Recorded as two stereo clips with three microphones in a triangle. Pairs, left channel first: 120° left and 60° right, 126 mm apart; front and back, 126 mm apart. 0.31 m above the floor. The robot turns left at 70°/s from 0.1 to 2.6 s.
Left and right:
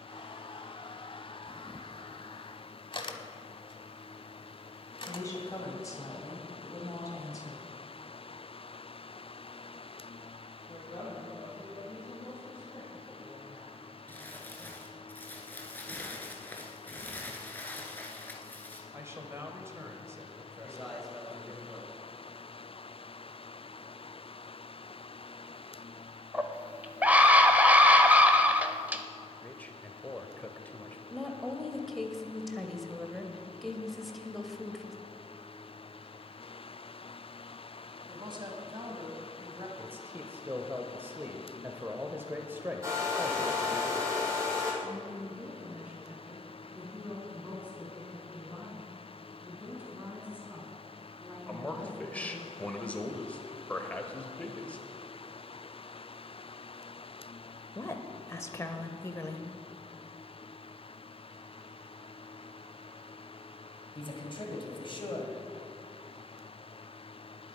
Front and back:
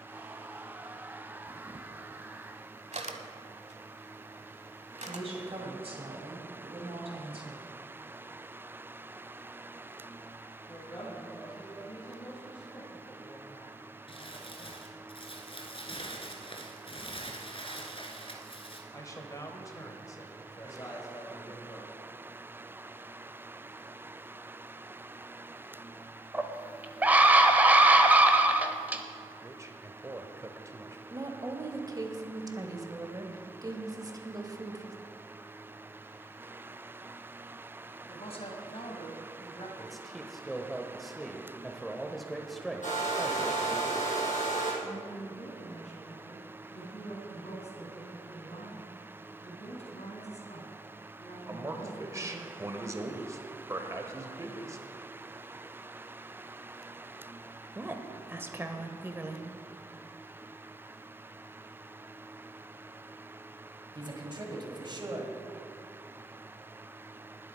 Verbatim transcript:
Deixa a cabeça, eu não avanço. I shall now return, said the professor. Rich and poor cook too much. Not only the cakes and the tidies, however, gave Missus Kendall food for them. Its teeth still held the sleeve, and for all his great strength, a markfish, one of his oldest, perhaps his biggest. What? Asked Carolyn eagerly. He's a contributor for sure.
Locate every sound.
1.5 s a camera shutter: 115° right, 1.0 m; by 5.6 s 165° left, 1.0 m
5.1 s a woman speaking: 175° left, 1.9 m
10.7 s a woman speaking: 60° left, 5 m
14.1 s crumpling: 45° left, 1.7 m
18.9 s a man speaking: 20° right, 1.4 m
20.6 s a man speaking: 30° left, 1.6 m
26.3 s a scream: 120° right, 1.0 m
29.4 s a man speaking: 175° left, 0.9 m
31.1 s a woman speaking: 150° right, 1.2 m
38.1 s a woman speaking: 20° right, 2 m
39.8 s a man speaking: 85° right, 0.9 m
42.8 s a hair dryer: 5° left, 4 m
44.8 s a woman speaking: 15° left, 3 m
51.5 s a man speaking: straight behind, 1.2 m
57.8 s a woman speaking: 140° left, 1.0 m
64.0 s a man speaking: 145° left, 2 m